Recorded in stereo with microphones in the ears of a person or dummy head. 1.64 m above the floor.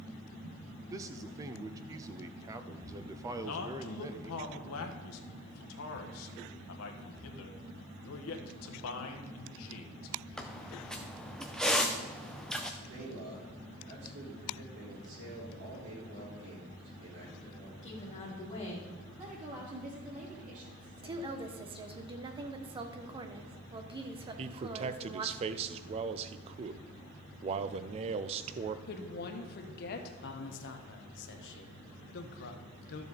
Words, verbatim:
This is a thing which easily happens and defiles Not very many. Not upon lackeys, guitars, have I come hither, nor yet to bind and cheat. Layla, absolute Pippin sailed all day well came to get out of the home. Keep him out of the way. Let her go out and visit the lady patients. Two eldest sisters would do nothing but sulk in corners, while Beauty swept the floors. He protected his face as well as he could, while the nails tore. Could one forget? Mama's not, said she. Don't cry. Don't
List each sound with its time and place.
0.9 s a man speaking: 20° right (ahead or behind), 0.6 m
3.5 s a man speaking: 80° left, 1.4 m
10.4 s a squeak: centre (ahead or behind), 0.6 m
12.8 s a man speaking: 60° right (ahead or behind), 4.5 m
17.8 s a woman speaking: 30° left (ahead or behind), 2.5 m
19.2 s a woman speaking: 50° right (ahead or behind), 3.5 m
21.0 s a woman speaking: 25° right (ahead or behind), 1.1 m
24.4 s a man speaking: 35° right (ahead or behind), 0.5 m
28.9 s a woman speaking: 50° left (ahead or behind), 1.2 m
30.2 s a man speaking: 60° left (ahead or behind), 1.3 m
32.1 s a man speaking: 60° left (ahead or behind), 1.1 m